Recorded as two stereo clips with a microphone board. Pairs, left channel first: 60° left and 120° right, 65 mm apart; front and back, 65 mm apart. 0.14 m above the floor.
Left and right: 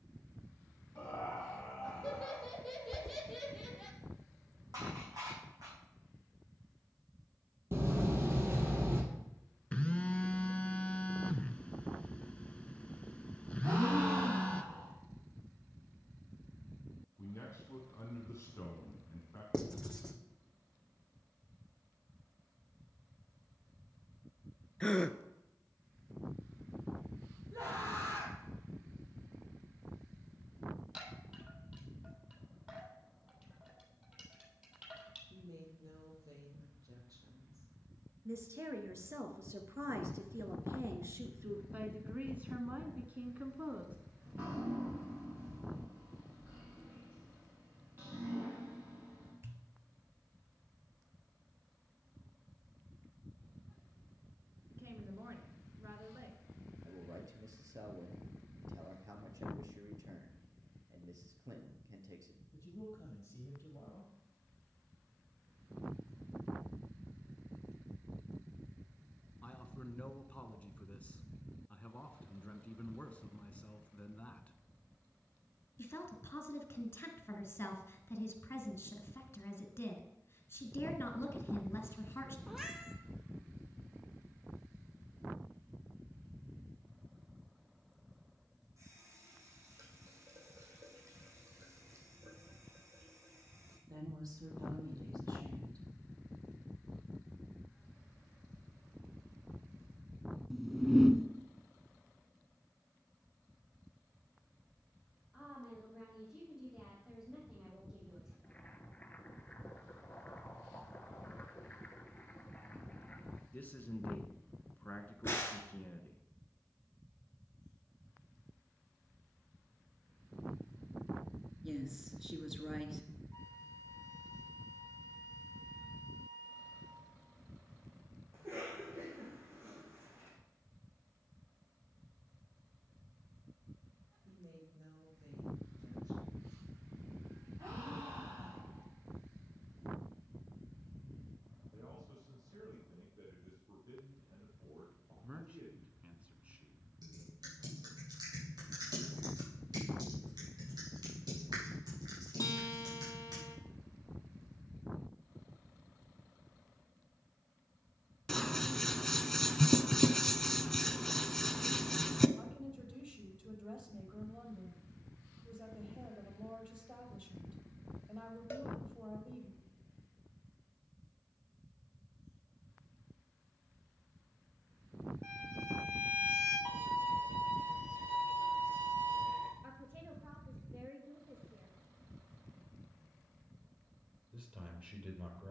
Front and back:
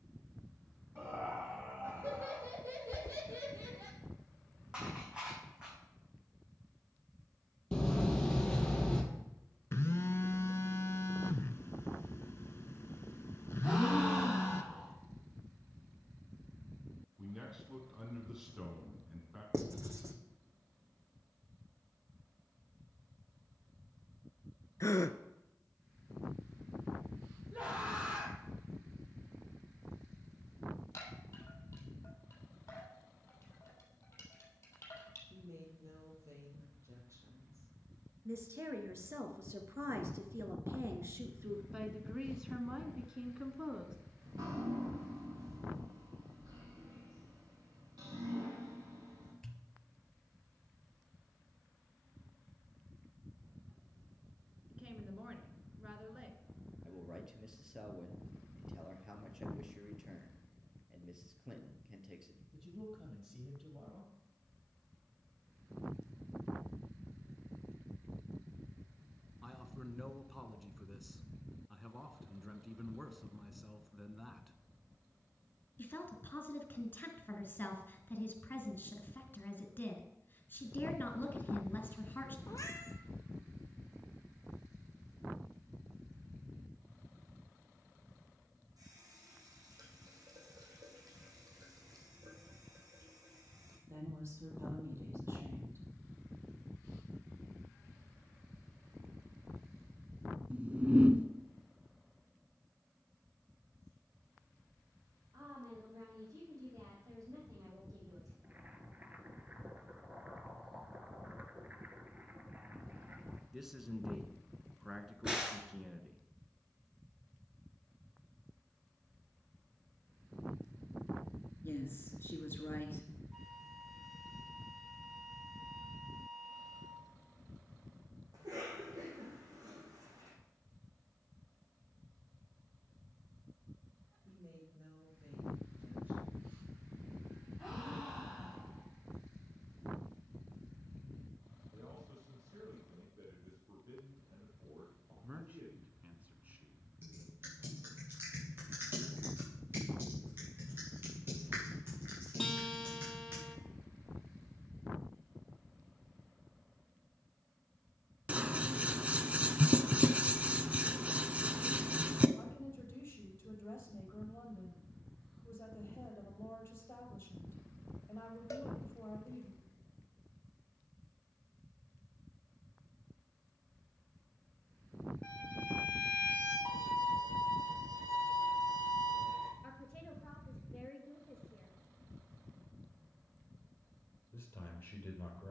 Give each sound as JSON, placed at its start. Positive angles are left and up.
{"t": 0.9, "sound": "laughter", "azimuth_deg": 125, "distance_m": 5.0}
{"t": 2.9, "sound": "a whoosh", "azimuth_deg": 55, "distance_m": 1.6}
{"t": 4.7, "sound": "dishes clattering", "azimuth_deg": -105, "distance_m": 5.5}
{"t": 7.7, "sound": "a door slam", "azimuth_deg": -75, "distance_m": 3.0}
{"t": 9.7, "sound": "a phone buzzing", "azimuth_deg": 0, "distance_m": 0.6}
{"t": 13.6, "sound": "a gasp", "azimuth_deg": -105, "distance_m": 6.5}
{"t": 17.2, "sound": "a man speaking", "azimuth_deg": 100, "distance_m": 4.5}
{"t": 19.5, "sound": "writing", "azimuth_deg": 140, "distance_m": 1.6}
{"t": 24.8, "sound": "a gasp", "azimuth_deg": -15, "distance_m": 0.7}
{"t": 27.5, "sound": "a scream", "azimuth_deg": -110, "distance_m": 4.5}
{"t": 30.9, "sound": "a chime", "azimuth_deg": -50, "distance_m": 3.5}
{"t": 35.3, "sound": "a woman speaking", "azimuth_deg": -140, "distance_m": 4.0}
{"t": 38.2, "sound": "a woman speaking", "azimuth_deg": -150, "distance_m": 2.0}
{"t": 41.7, "sound": "a woman speaking", "azimuth_deg": -115, "distance_m": 1.2}
{"t": 44.2, "sound": "dripping", "azimuth_deg": 180, "distance_m": 8.0}
{"t": 49.4, "sound": "a pop", "azimuth_deg": -80, "distance_m": 1.6}
{"t": 54.7, "sound": "a woman speaking", "azimuth_deg": -110, "distance_m": 2.0}
{"t": 56.8, "sound": "a man speaking", "azimuth_deg": -100, "distance_m": 2.5}
{"t": 62.5, "sound": "a man speaking", "azimuth_deg": 105, "distance_m": 4.5}
{"t": 69.4, "sound": "a man speaking", "azimuth_deg": 90, "distance_m": 1.2}
{"t": 75.8, "sound": "a woman speaking", "azimuth_deg": 40, "distance_m": 2.0}
{"t": 82.5, "sound": "a cat meowing", "azimuth_deg": -40, "distance_m": 1.5}
{"t": 88.8, "sound": "a running tap", "azimuth_deg": -160, "distance_m": 3.5}
{"t": 93.9, "sound": "a woman speaking", "azimuth_deg": -135, "distance_m": 4.0}
{"t": 100.5, "sound": "a whoosh", "azimuth_deg": 155, "distance_m": 0.8}
{"t": 105.3, "sound": "a woman speaking", "azimuth_deg": 160, "distance_m": 5.5}
{"t": 108.4, "sound": "boiling", "azimuth_deg": 125, "distance_m": 1.7}
{"t": 113.5, "sound": "a man speaking", "azimuth_deg": 100, "distance_m": 1.3}
{"t": 115.2, "sound": "a crack", "azimuth_deg": 105, "distance_m": 2.5}
{"t": 121.6, "sound": "a woman speaking", "azimuth_deg": -40, "distance_m": 1.9}
{"t": 123.3, "sound": "a flute", "azimuth_deg": 95, "distance_m": 0.9}
{"t": 128.3, "sound": "a cough", "azimuth_deg": -170, "distance_m": 8.0}
{"t": 134.2, "sound": "a woman speaking", "azimuth_deg": -115, "distance_m": 6.5}
{"t": 137.6, "sound": "a gasp", "azimuth_deg": -105, "distance_m": 8.0}
{"t": 141.7, "sound": "a man speaking", "azimuth_deg": -145, "distance_m": 5.5}
{"t": 145.2, "sound": "a man speaking", "azimuth_deg": -160, "distance_m": 1.4}
{"t": 147.0, "sound": "typing on a keyboard", "azimuth_deg": -125, "distance_m": 6.0}
{"t": 152.4, "sound": "a guitar", "azimuth_deg": 90, "distance_m": 1.7}
{"t": 158.3, "sound": "scissors", "azimuth_deg": 135, "distance_m": 0.6}
{"t": 162.4, "sound": "a woman speaking", "azimuth_deg": -50, "distance_m": 4.0}
{"t": 168.5, "sound": "a cowbell", "azimuth_deg": 10, "distance_m": 1.2}
{"t": 175.2, "sound": "a violin", "azimuth_deg": -75, "distance_m": 3.5}
{"t": 176.7, "sound": "a violin", "azimuth_deg": 180, "distance_m": 2.5}
{"t": 179.6, "sound": "a woman speaking", "azimuth_deg": -70, "distance_m": 3.5}
{"t": 184.3, "sound": "a man speaking", "azimuth_deg": -55, "distance_m": 4.0}